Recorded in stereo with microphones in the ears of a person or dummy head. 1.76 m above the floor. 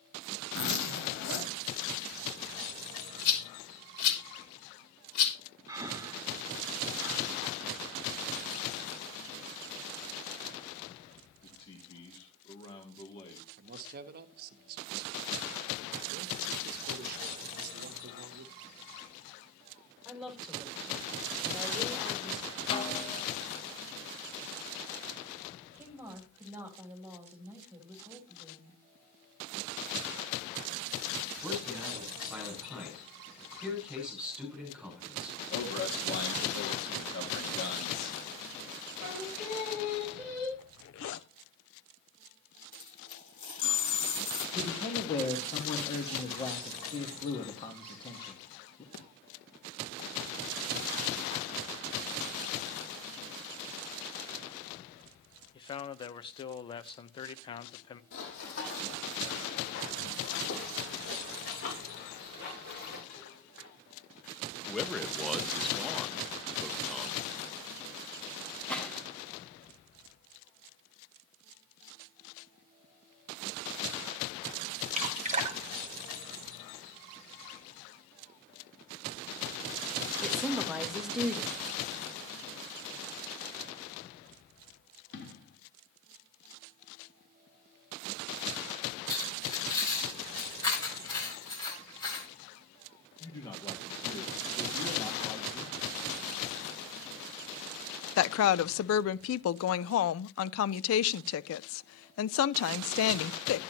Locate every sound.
0.5 s a zipper: 70° left (ahead or behind), 4.5 m
3.2 s a rattle: 75° left (ahead or behind), 3.5 m
5.7 s breathing: 20° right (ahead or behind), 2.5 m
11.4 s a man speaking: 30° left (ahead or behind), 2.5 m
13.6 s a man speaking: 50° right (ahead or behind), 0.9 m
20.1 s a woman speaking: centre (ahead or behind), 5 m
22.7 s a snare drum: 35° left (ahead or behind), 0.6 m
25.8 s a woman speaking: 10° right (ahead or behind), 3.5 m
31.4 s a man speaking: 5° right (ahead or behind), 7 m
35.5 s a man speaking: 70° left (ahead or behind), 2 m
39.0 s singing: 70° left (ahead or behind), 5.5 m
40.6 s a zipper: 70° left (ahead or behind), 0.7 m
42.7 s a dropped coin: 65° left (ahead or behind), 4.5 m
44.5 s a man speaking: 25° left (ahead or behind), 1.6 m
48.9 s an explosion: 55° left (ahead or behind), 1.6 m
55.5 s a man speaking: 30° left (ahead or behind), 0.7 m
58.1 s running footsteps: 65° left (ahead or behind), 4 m; by 63.0 s 55° left (ahead or behind), 10 m
63.1 s a rattle: 70° left (ahead or behind), 6.5 m
64.7 s a man speaking: 5° left (ahead or behind), 0.6 m
68.7 s a gunshot: 5° left (ahead or behind), 2 m
74.9 s dripping: 40° right (ahead or behind), 1.3 m
80.2 s a woman speaking: centre (ahead or behind), 1.4 m
85.1 s an explosion: 65° left (ahead or behind), 3 m
89.1 s cutlery clinking: 25° left (ahead or behind), 9.5 m
93.2 s a man speaking: 25° left (ahead or behind), 1.9 m
98.2 s a woman speaking: 85° left, 0.5 m